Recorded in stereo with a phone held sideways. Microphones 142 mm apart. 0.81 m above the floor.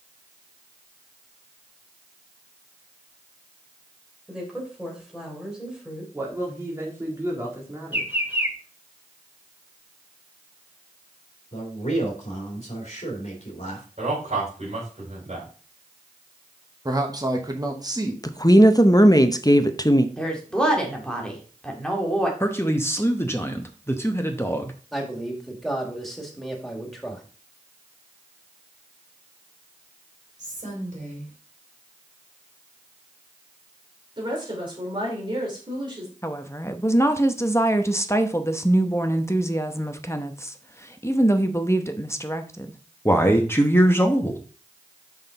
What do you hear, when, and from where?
4.3 s a woman speaking: 5° right (ahead or behind), 3 m
6.1 s a man speaking: 20° right (ahead or behind), 1.9 m
7.9 s a bird: 15° right (ahead or behind), 1.2 m
11.5 s a man speaking: 55° left (ahead or behind), 2.5 m
14.0 s a man speaking: 55° right (ahead or behind), 4 m
16.9 s a man speaking: 30° right (ahead or behind), 1.1 m
18.2 s a woman speaking: 25° left (ahead or behind), 0.6 m
20.2 s a woman speaking: 5° left (ahead or behind), 1.7 m
22.4 s a man speaking: 15° left (ahead or behind), 0.7 m
24.9 s a man speaking: centre (ahead or behind), 1.9 m
30.4 s a woman speaking: 60° right (ahead or behind), 4 m
34.2 s a woman speaking: 35° right (ahead or behind), 3 m
36.2 s a woman speaking: 20° left (ahead or behind), 0.7 m
43.0 s a man speaking: 15° left (ahead or behind), 0.8 m